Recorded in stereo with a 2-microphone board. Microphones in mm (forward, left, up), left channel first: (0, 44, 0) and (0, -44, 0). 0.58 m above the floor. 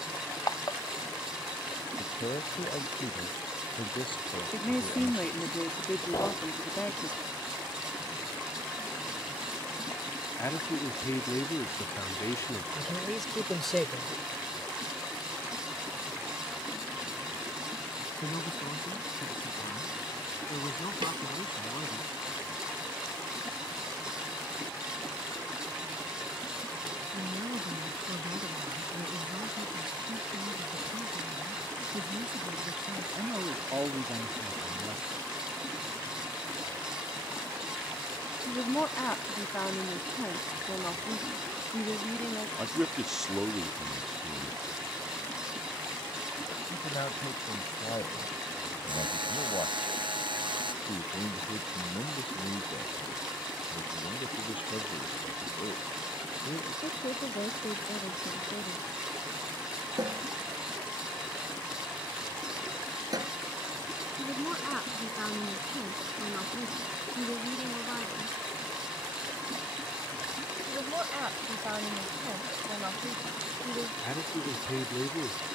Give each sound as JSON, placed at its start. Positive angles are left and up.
{"t": 0.1, "sound": "crushing", "side_deg": 45}
{"t": 2.0, "sound": "a man speaking", "side_deg": 70}
{"t": 4.5, "sound": "a woman speaking", "side_deg": 15}
{"t": 6.1, "sound": "knocking", "side_deg": 45}
{"t": 10.4, "sound": "a man speaking", "side_deg": 35}
{"t": 12.8, "sound": "a man speaking", "side_deg": 5}
{"t": 18.2, "sound": "a man speaking", "side_deg": 70}
{"t": 21.0, "sound": "a snare drum", "side_deg": -60}
{"t": 27.1, "sound": "a woman speaking", "side_deg": -65}
{"t": 33.1, "sound": "a man speaking", "side_deg": -30}
{"t": 38.5, "sound": "a woman speaking", "side_deg": 25}
{"t": 42.6, "sound": "a man speaking", "side_deg": -5}
{"t": 46.7, "sound": "a man speaking", "side_deg": 60}
{"t": 48.9, "sound": "a buzzer", "side_deg": -65}
{"t": 50.8, "sound": "a man speaking", "side_deg": 70}
{"t": 56.8, "sound": "a woman speaking", "side_deg": 75}
{"t": 60.0, "sound": "a cupboard door", "side_deg": -45}
{"t": 64.2, "sound": "a woman speaking", "side_deg": 0}
{"t": 70.7, "sound": "a woman speaking", "side_deg": -15}
{"t": 74.0, "sound": "a man speaking", "side_deg": 20}